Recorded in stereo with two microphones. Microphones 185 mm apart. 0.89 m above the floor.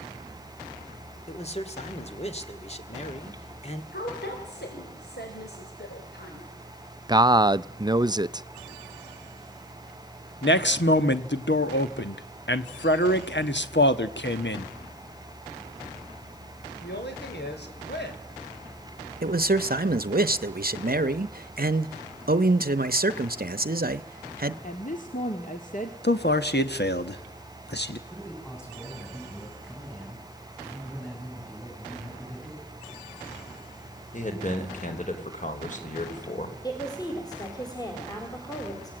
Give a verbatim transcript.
It was Sir Simon's wish that we should marry, and... How dancing, said Missus Biddle kindly. God knows it. Next moment, the door opened, and Frederick and his father came in. The only thing is, when? It was Sir Simon's wish that we should marry, and owing to my circumstances, I had... And this morning I said... So far she had failed, as she did. He had been a candidate for Congress the year before. It was he that stuck his head out of a hole that was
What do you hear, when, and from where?
1.3 s a man speaking: 35° left (ahead or behind), 2.5 m
3.9 s a woman speaking: 65° left (ahead or behind), 4 m
7.1 s a man speaking: 25° right (ahead or behind), 0.5 m
10.4 s a man speaking: 75° left (ahead or behind), 1.4 m
16.8 s a woman speaking: 65° left (ahead or behind), 4 m
19.2 s a man speaking: 55° right (ahead or behind), 0.8 m
24.6 s a woman speaking: 45° left (ahead or behind), 1.8 m
26.0 s a man speaking: 65° left (ahead or behind), 1.7 m
28.1 s a man speaking: 15° left (ahead or behind), 9.5 m
34.1 s a man speaking: 45° left (ahead or behind), 4.5 m
36.6 s a woman speaking: 20° left (ahead or behind), 4 m